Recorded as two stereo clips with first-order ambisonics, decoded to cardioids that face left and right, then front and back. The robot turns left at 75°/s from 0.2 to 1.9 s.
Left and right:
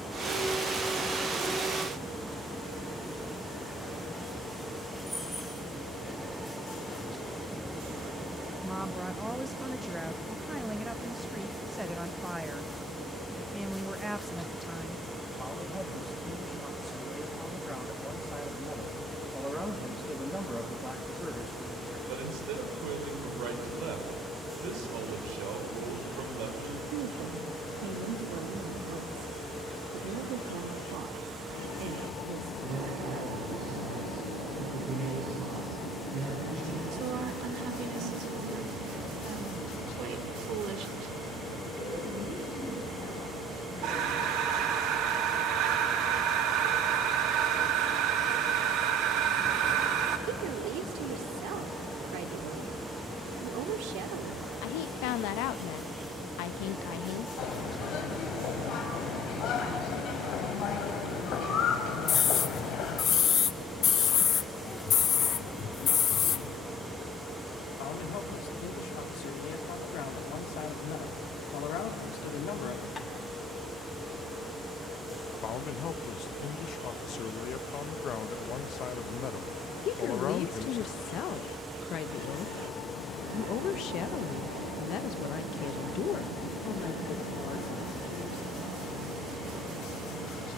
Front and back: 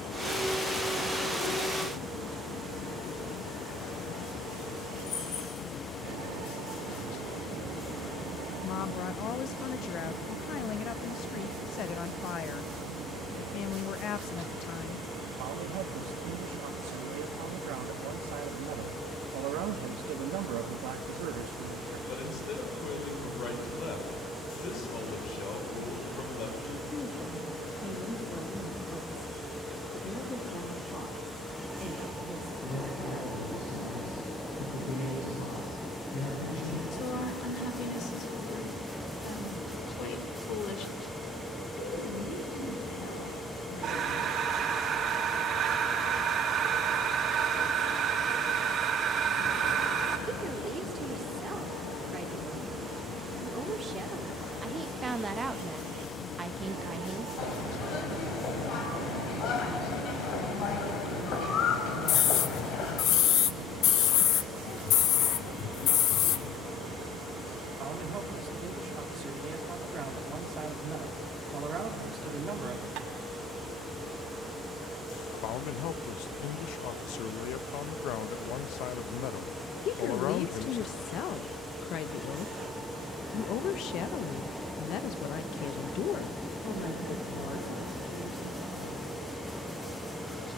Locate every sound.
5.1 s keys jangling: 5° right, 6.5 m
8.6 s a woman speaking: straight ahead, 0.6 m
15.4 s a man speaking: 175° left, 1.8 m
22.1 s a man speaking: 50° right, 5 m
26.9 s a woman speaking: 70° right, 2.5 m
32.6 s a man speaking: 20° right, 7.5 m
36.9 s a woman speaking: 45° right, 3 m
41.8 s a woman speaking: 20° left, 9 m
43.8 s breathing: 120° right, 2.5 m
50.3 s a woman speaking: 110° right, 2.5 m
54.6 s a woman speaking: 105° left, 0.8 m
57.4 s a bird: 45° left, 2.5 m
62.0 s a scream: 35° left, 0.9 m
67.8 s a man speaking: 105° left, 2 m
73.0 s tapping: 160° left, 2.5 m
75.4 s a man speaking: 35° left, 0.7 m
79.8 s a woman speaking: 45° left, 0.8 m
86.6 s a woman speaking: 45° left, 3.5 m